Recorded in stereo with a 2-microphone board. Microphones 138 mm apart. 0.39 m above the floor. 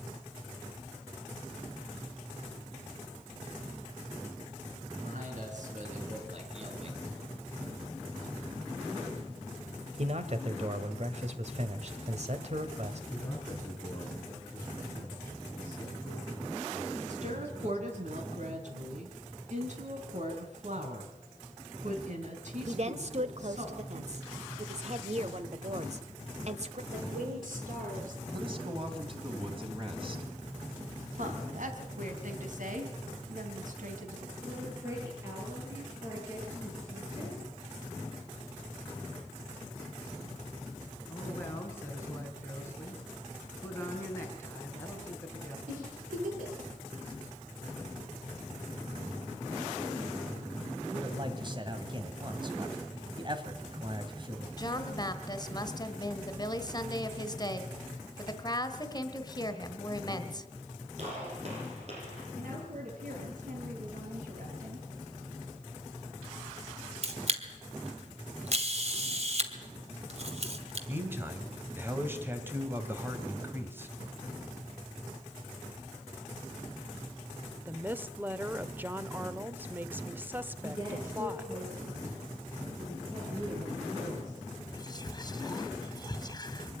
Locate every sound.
5.0 s a man speaking: 70° right (ahead or behind), 6 m; by 7.1 s 45° right (ahead or behind), 4 m
10.0 s a man speaking: 55° right (ahead or behind), 1.8 m
13.1 s a man speaking: 15° left (ahead or behind), 4 m
17.1 s a woman speaking: 60° right (ahead or behind), 4 m
22.7 s a woman speaking: 55° right (ahead or behind), 1.3 m
26.9 s a woman speaking: 85° right, 7 m
28.3 s a man speaking: 40° right (ahead or behind), 3 m
31.2 s a woman speaking: 70° right (ahead or behind), 3.5 m
34.4 s a woman speaking: 20° right (ahead or behind), 9 m
41.1 s a man speaking: 20° left (ahead or behind), 4.5 m
45.7 s a giggle: 70° right (ahead or behind), 9 m
50.9 s a man speaking: 35° right (ahead or behind), 2.5 m
54.6 s a woman speaking: 30° left (ahead or behind), 1.8 m
61.0 s a gunshot: 55° right (ahead or behind), 8.5 m
62.4 s a woman speaking: 75° right (ahead or behind), 8 m
67.0 s a camera shutter: 50° right (ahead or behind), 2 m
70.9 s a man speaking: 15° right (ahead or behind), 2.5 m
77.7 s a woman speaking: 15° right (ahead or behind), 0.9 m
80.6 s a woman speaking: 30° right (ahead or behind), 7.5 m
84.7 s whispering: 30° left (ahead or behind), 0.9 m